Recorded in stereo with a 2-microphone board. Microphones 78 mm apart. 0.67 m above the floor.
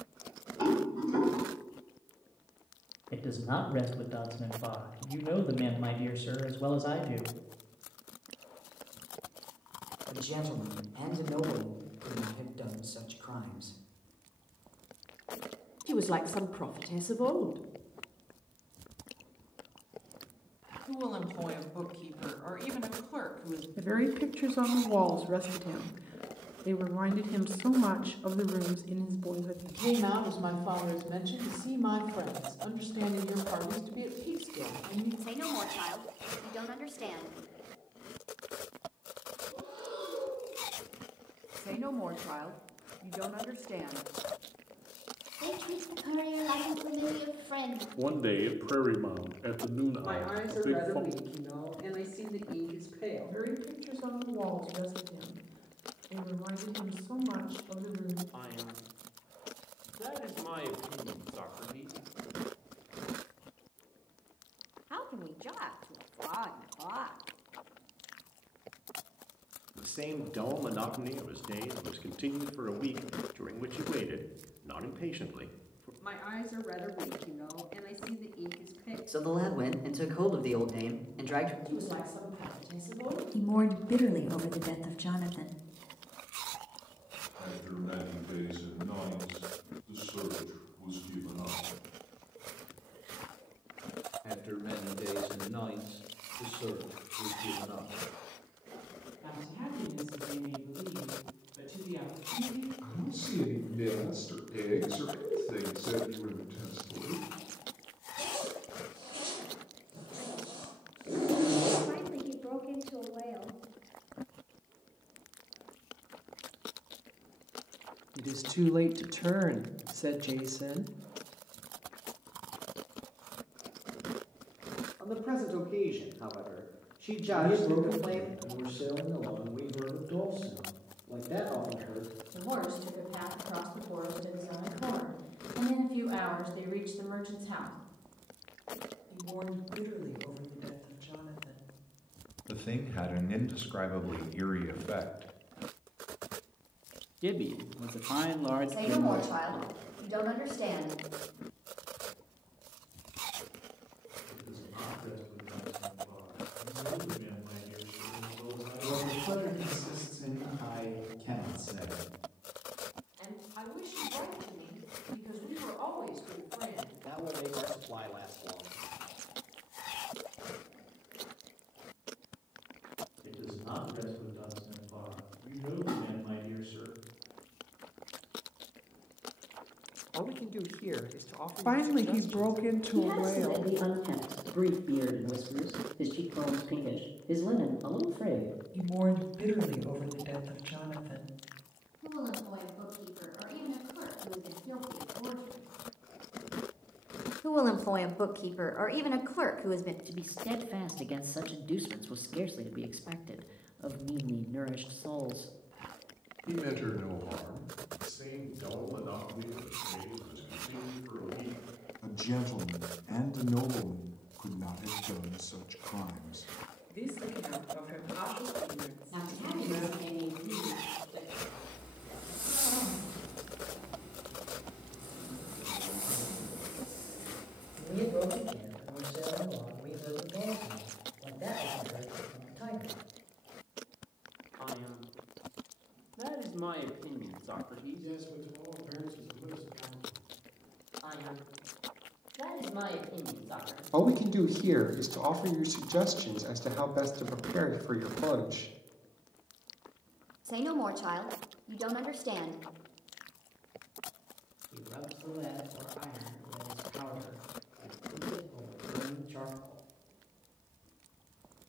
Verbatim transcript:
It does not rest with Dodson and Fogg. You know the men, my dear sir, as well as I do. A gentleman and a nobleman could not have done such crimes. He was like some prophetess of old. Who will employ a bookkeeper or even a clerk who is... The very pictures on the walls rested him. They reminded him so much of the rooms in his boyhood. I came out, as my father has mentioned, to see my friends, understanding your parties to be at peace again. And say no more, child. You don't understand. Say no more, child. You don't understand. They treat the courier like a familiar friend. One day at Prairie Mound, at the noon hour, my eyes are rather weak, you know, and I see the ink is pale. The very pictures on the walls rested him. They reminded him so much of the room. I am. That is my opinion, Socrates. How can we jack to a frog in a box? The same dull monotony of his days was continued for a week, during which he waited, not impatiently. For my eyes are rather weak, you know, and I see the ink is pale. So the lad went and took hold of the old dame and dragged her. He was like some prophetess of old. He mourned bitterly over the death of Jonathan. After many days and nights, the search was given up. After many days and nights, the search was given up. Not to happiness as they may believe, but to the opportunity. I don't see any nests or eggs or anything except you in the testament. Finally, he broke into a wail. It is too late to turn, said Jason. On the present occasion, however, she judged broke a flame and were sailing along we heard of Dawson. Like that often heard. The horse took a path across the forest at his own corn, and in a few hours they reached the merchant's house. He mourned bitterly over the death of Jonathan. The thing had an indescribably eerie effect. Gibby was a fine, large... Say no more, child. You don't understand. It was not rest with Dodson and Fogg. You know the men, my dear sir. What the pleasure consists in, I cannot say. And I wish you'd write to me, because we were always good friends. That will make our supply last long. It does not rest with Dodson and Fogg. You know the men, my dear sir. All we can do here is to offer. Finally, he broke into he a wail. He had unkempt, brief beard and whiskers, his cheekbones pinkish, his linen a little frayed. He mourned bitterly over the death of Jonathan. Who will employ a bookkeeper or even a clerk who has been guilty of forgery? Who will employ a bookkeeper or even a clerk who has been... To be steadfast against such inducements was scarcely to be expected of meanly nourished souls. He meant her no harm. The same dull monotony of his days was continued for a week. A gentleman and a nobleman could not have done such crimes. This account of her partial ignorance. Now to happiness may mean reason. We had broke again and were sailing along. We heard the Dawson. Like that I heard from the tiger. I am. That is my opinion, Socrates. Yes, but to all appearances, the most powerful. I am. That is my opinion, Socrates. All we can do here is to offer you suggestions as to how best to prepare for your plunge. Say no more, child. You don't understand. He rubs the lead or iron with his powder and puts it over burning charcoal.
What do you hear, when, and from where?
0.6 s a rattle: 45° right (ahead or behind), 4 m
3.1 s a man speaking: 30° left (ahead or behind), 0.8 m
10.1 s a man speaking: 75° right (ahead or behind), 1.7 m
15.9 s a woman speaking: 20° left (ahead or behind), 0.6 m
20.9 s a woman speaking: centre (ahead or behind), 1.4 m
23.8 s a woman speaking: 20° right (ahead or behind), 0.9 m
29.6 s a woman speaking: 50° right (ahead or behind), 1.5 m
35.2 s a woman speaking: centre (ahead or behind), 1.0 m
39.5 s breathing: 75° right (ahead or behind), 5 m
41.6 s a woman speaking: 25° right (ahead or behind), 0.6 m
45.4 s a woman speaking: 65° right (ahead or behind), 1.2 m
48.0 s a man speaking: 35° right (ahead or behind), 0.8 m
50.0 s a woman speaking: 15° right (ahead or behind), 1.8 m
53.2 s a woman speaking: 70° right (ahead or behind), 2 m
58.3 s a man speaking: 5° right (ahead or behind), 1.2 m
64.9 s a woman speaking: 20° right (ahead or behind), 0.6 m
69.8 s a man speaking: 20° right (ahead or behind), 0.8 m
76.0 s a woman speaking: 15° left (ahead or behind), 1.1 m
79.1 s a man speaking: 15° right (ahead or behind), 1.4 m
81.7 s a woman speaking: 70° right (ahead or behind), 3 m
83.3 s a woman speaking: 30° left (ahead or behind), 0.9 m
87.4 s a man speaking: 60° right (ahead or behind), 4.5 m
94.2 s a man speaking: 15° right (ahead or behind), 1.8 m
99.2 s a woman speaking: 40° right (ahead or behind), 4.5 m
102.8 s a man speaking: 15° left (ahead or behind), 2 m
108.2 s a zipper: 85° right, 5 m
111.9 s a woman speaking: centre (ahead or behind), 1.4 m
118.2 s a woman speaking: 40° right (ahead or behind), 0.6 m
125.0 s a man speaking: 25° right (ahead or behind), 1.1 m
127.3 s a man speaking: 30° right (ahead or behind), 1.5 m
132.3 s a woman speaking: 80° right, 3 m
139.1 s a woman speaking: 40° right (ahead or behind), 3 m
142.5 s a man speaking: 20° left (ahead or behind), 1.0 m
147.2 s a man speaking: 20° right (ahead or behind), 0.6 m
148.7 s a woman speaking: 55° right (ahead or behind), 3 m
154.3 s a man speaking: 50° right (ahead or behind), 5.5 m
158.8 s a man speaking: 80° right, 5 m
163.2 s a woman speaking: 50° right (ahead or behind), 3 m
167.0 s a man speaking: 35° right (ahead or behind), 1.3 m
173.2 s a man speaking: 75° right (ahead or behind), 4.5 m
175.9 s a splash: 65° right (ahead or behind), 4.5 m
180.2 s a man speaking: 25° left (ahead or behind), 0.5 m
181.7 s a woman speaking: 25° left (ahead or behind), 0.8 m
182.9 s a woman speaking: 40° right (ahead or behind), 1.1 m
188.7 s a woman speaking: 15° right (ahead or behind), 2.5 m
192.0 s a woman speaking: 75° right (ahead or behind), 4.5 m
197.4 s a woman speaking: 30° left (ahead or behind), 0.5 m
200.1 s a man speaking: 15° right (ahead or behind), 0.6 m
206.5 s a man speaking: 25° right (ahead or behind), 1.4 m
207.9 s a man speaking: 55° right (ahead or behind), 3.5 m
212.0 s a man speaking: 40° left (ahead or behind), 0.7 m
216.9 s a woman speaking: 20° left (ahead or behind), 2.5 m
219.1 s a woman speaking: 80° right, 4.5 m
221.3 s a zipper: 20° right (ahead or behind), 2.5 m
227.8 s a man speaking: 20° right (ahead or behind), 3 m
234.6 s a man speaking: 45° right (ahead or behind), 1.2 m
238.0 s a man speaking: 55° right (ahead or behind), 3 m
241.0 s a man speaking: 70° right (ahead or behind), 4 m
243.9 s a man speaking: 45° right (ahead or behind), 0.9 m
250.4 s a woman speaking: 50° right (ahead or behind), 0.8 m
254.7 s a man speaking: 20° right (ahead or behind), 1.6 m